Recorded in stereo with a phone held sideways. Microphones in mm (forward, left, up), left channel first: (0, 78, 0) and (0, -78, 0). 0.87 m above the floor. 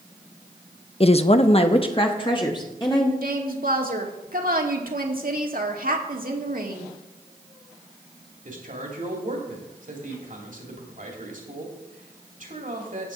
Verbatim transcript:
It is one of my witchcraft treasures, and I'm James Blauser. Come on, you Twin Cities, our hat is in the ring. Discharge your old workman, says the economist of the proprietary school. Turn off that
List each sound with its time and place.
1.0 s a woman speaking: 40° left (ahead or behind), 0.5 m; by 3.1 s 30° left (ahead or behind), 2 m
3.2 s a woman speaking: 65° right (ahead or behind), 1.7 m
8.4 s a man speaking: 60° right (ahead or behind), 2 m